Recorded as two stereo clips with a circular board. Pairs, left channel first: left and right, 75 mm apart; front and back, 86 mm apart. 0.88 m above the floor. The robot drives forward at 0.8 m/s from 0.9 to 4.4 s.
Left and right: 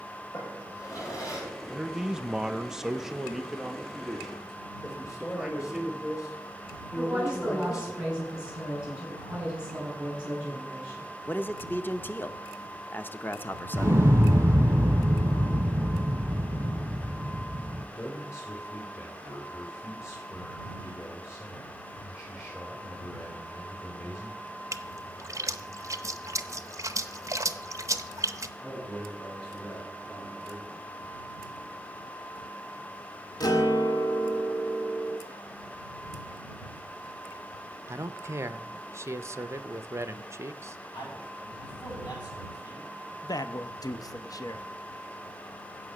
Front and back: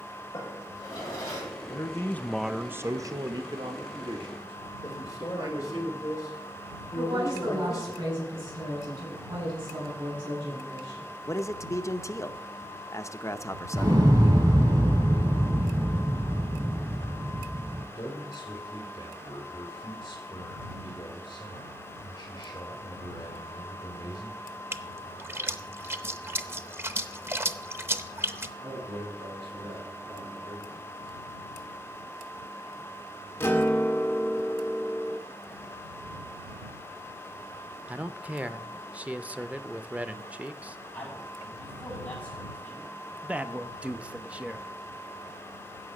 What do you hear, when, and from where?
0.3 s a drawer: 45° left, 9 m; by 1.5 s 50° left, 8.5 m
1.7 s a man speaking: 10° right, 0.8 m; by 5.8 s 175° right, 1.7 m
4.8 s a man speaking: 50° left, 4 m
7.0 s a woman speaking: 165° right, 8.5 m
11.3 s a man speaking: 40° left, 0.7 m
13.7 s an explosion: 145° right, 2 m
17.9 s a man speaking: 40° left, 2.5 m
24.7 s a splash: 125° right, 0.7 m
28.6 s a man speaking: 175° right, 8 m
33.4 s a guitar: 60° left, 1.4 m
37.9 s a man speaking: 115° right, 0.5 m
40.9 s a man speaking: 70° left, 8 m
43.2 s a man speaking: 105° left, 0.5 m